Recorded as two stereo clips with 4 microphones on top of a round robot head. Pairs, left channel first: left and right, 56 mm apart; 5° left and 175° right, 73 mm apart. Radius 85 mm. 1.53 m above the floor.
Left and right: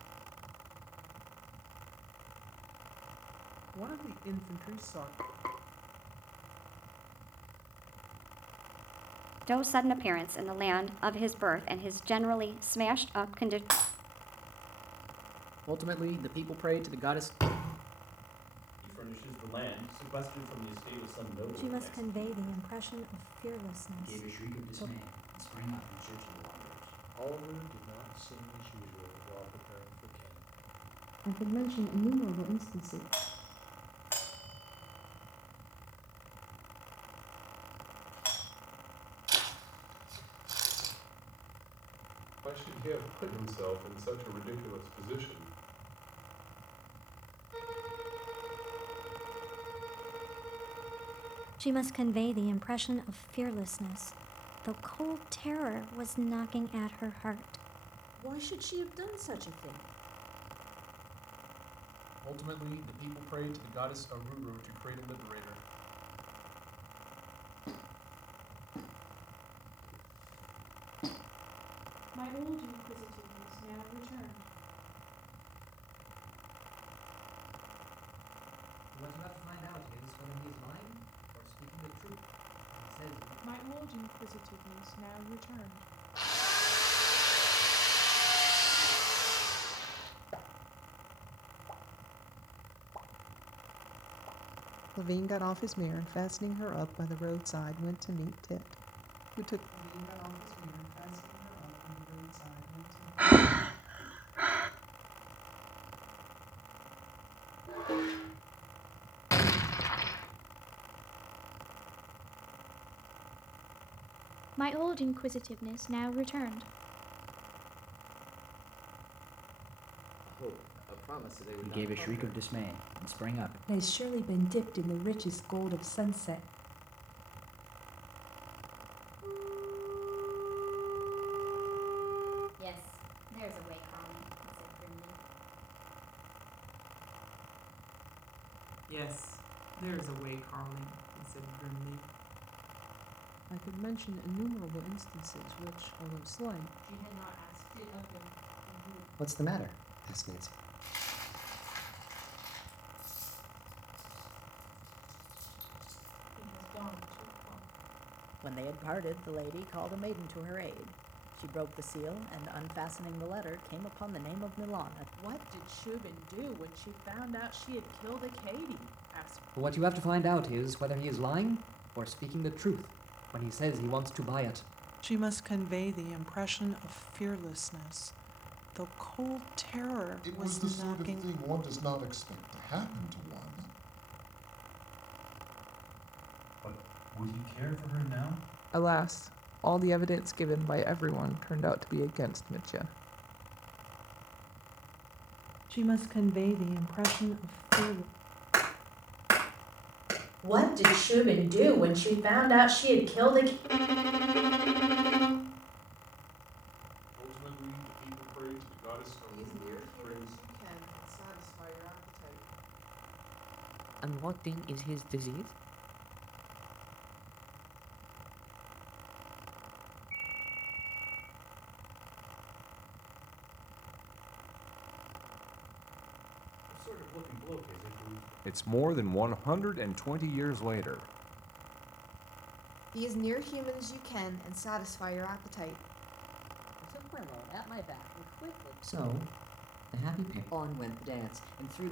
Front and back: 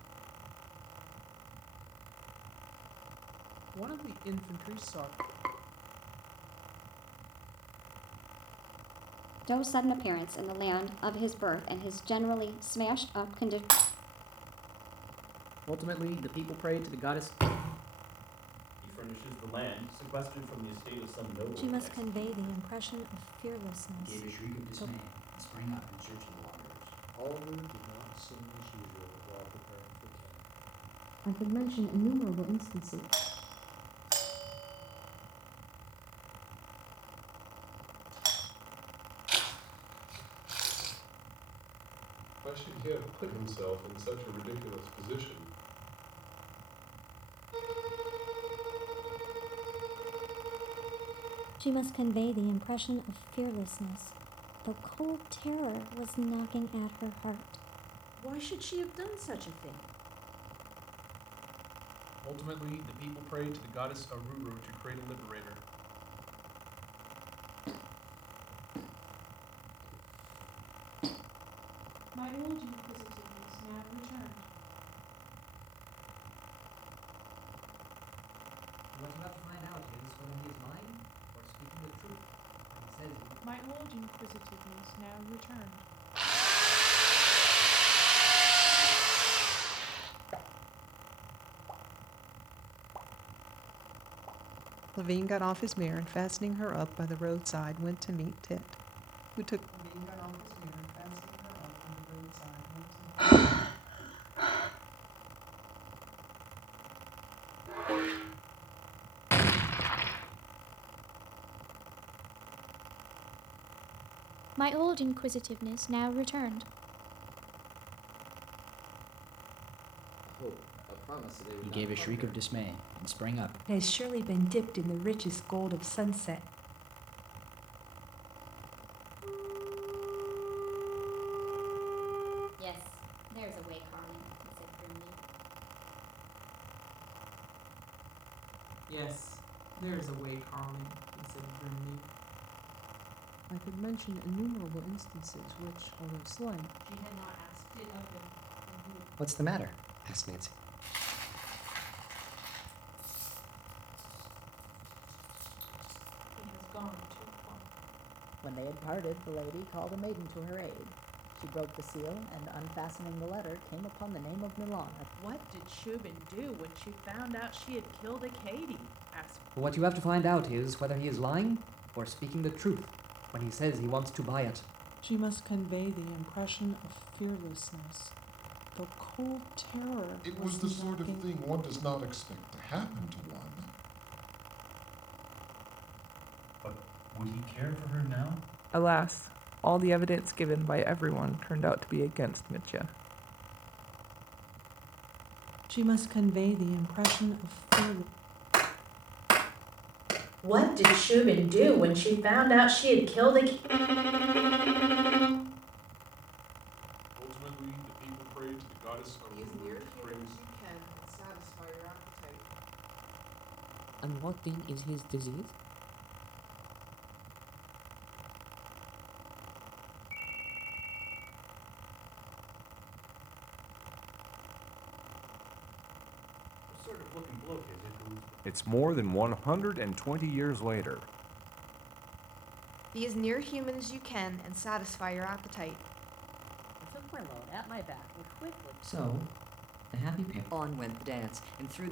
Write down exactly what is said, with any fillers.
One of the infantry sucked. Doe's sudden appearance in the land of his birth and his generally smashed-up condition. Ultimately, the people prayed to the goddess. He furnishes the land, sequestered from the estate of some noble. She must convey the impression of fearlessness. He gave a shriek of dismay and sprang up in search of the wanderers. Oliver did not sing as usual while preparing for camp. I could mention innumerable instances. Why should he have put himself in such a ridiculous position? She must convey the impression of fearlessness, though cold terror was knocking at her heart. Why should she have done such a thing? Ultimately, the people prayed to the goddess Aruru to create a liberator. My old inquisitiveness now returned. What's left to find out is whether he is lying or speaking the truth. He says my old inquisitiveness now returned. Levine got off his mare and, fastening her up by the roadside, went to meet Tit, who took. Levine got off his mare and, fastening her up by the roadside, went to meet My old inquisitiveness now returned. A hope, a promise that they would. He gave a shriek of dismay and sprang up. It has surely been dipped in the richest gold of sunset. Yes, there's a way, Colin, he said grimly. Yes, there's a way, Colin, he said grimly. I could mention innumerable instances which, although slight, she had not asked it of him. What's the matter? Asked Nancy. He has gone too far. When they had parted, the lady called a maiden to her aid. She broke the seal and, unfastening the letter, came upon the name of Milan. What did Shubin do when she found out she had killed Acadie? Asked. What you have to find out is whether he is lying or speaking the truth when he says he wants to buy it. She must convey the impression of fearlessness, though cold terror it was, was the sort of thing one does not expect to happen to one. But would he care for her now? Alas, all the evidence given by everyone turned out to be against Mitya. She must convey the impression of fear. What did Shubin do when she found out she had killed a... Ultimately, the people prayed to the goddess of the world to praise you can and satisfy your appetite. And what then is his disease? Sort of looking bloated. It's more than one hundred twenty years later. Be as near human as you can and satisfy your appetite. I took my load at my back and quickly. So, the happy pair on went the dance, and through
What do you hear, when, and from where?
3.7 s a woman speaking: 145° right, 1.4 m
5.2 s frying: 100° left, 2.0 m
9.5 s a woman speaking: 30° right, 0.9 m
13.7 s breaking glass: 170° right, 4 m
15.7 s a man speaking: 60° right, 0.7 m
17.4 s a thud: 70° left, 5.5 m
18.8 s a man speaking: 60° left, 6.5 m
21.6 s a woman speaking: 140° right, 0.9 m
23.9 s a man speaking: 55° left, 6 m
27.1 s a man speaking: 45° left, 2.5 m
31.2 s a woman speaking: 60° left, 1.6 m
33.1 s a doorbell: 145° left, 3 m
39.3 s a zipper: 95° right, 3 m
42.4 s a man speaking: 145° right, 7.5 m
47.5 s a violin: 170° left, 3 m
51.6 s a woman speaking: 5° left, 0.5 m
58.2 s a woman speaking: 85° right, 1.5 m
62.2 s a man speaking: 95° right, 2 m
67.7 s a squeak: 95° left, 5 m
72.1 s a woman speaking: 175° right, 4 m
78.9 s a man speaking: 55° left, 7.5 m
83.4 s a woman speaking: 75° left, 2.5 m
86.2 s a drill: 105° left, 2.5 m
90.3 s a pop: 75° left, 2.5 m
95.0 s a woman speaking: 85° left, 0.6 m
99.7 s a woman speaking: 70° left, 8.5 m
103.2 s breathing: 35° right, 1.1 m
107.7 s dishes clattering: 110° left, 1.9 m
109.3 s an explosion: 60° left, 1.1 m
114.6 s a woman speaking: 165° left, 0.7 m
120.3 s a man speaking: 45° left, 2 m
121.6 s a man speaking: 155° right, 1.0 m
123.7 s a woman speaking: 85° left, 1.3 m
129.2 s a flute: 95° right, 0.7 m
132.6 s a woman speaking: 145° right, 3.5 m
138.9 s a woman speaking: 45° left, 4 m
143.5 s a woman speaking: 50° left, 1.4 m
146.8 s a woman speaking: 50° left, 4.5 m
149.2 s a man speaking: 100° left, 1.9 m
150.8 s a dropped coin: 65° left, 6 m
156.4 s a woman speaking: 85° left, 5.5 m
158.4 s a man speaking: 55° right, 0.8 m
165.2 s a woman speaking: 95° right, 1.3 m
169.6 s a man speaking: 120° right, 1.1 m
175.0 s a woman speaking: straight ahead, 0.9 m
180.2 s a man speaking: 90° right, 2 m
186.6 s a man speaking: 75° left, 8.5 m
188.7 s a woman speaking: 70° left, 0.6 m
195.7 s a woman speaking: 165° left, 1.3 m
197.0 s a clap: 140° right, 7.5 m
200.4 s a woman speaking: 120° right, 6.5 m
203.6 s a violin: 60° left, 1.4 m
207.2 s a man speaking: 95° left, 7 m
209.3 s a woman speaking: 120° right, 6.5 m
214.0 s a man speaking: 20° left, 0.7 m
220.1 s a ringtone: 55° left, 7.5 m
226.7 s a man speaking: 70° left, 6.5 m
228.4 s a man speaking: 60° left, 0.7 m
232.9 s a woman speaking: 80° left, 1.2 m
236.8 s a man speaking: 70° left, 1.4 m
238.8 s a man speaking: 85° right, 2 m
240.5 s a woman speaking: 95° left, 1.9 m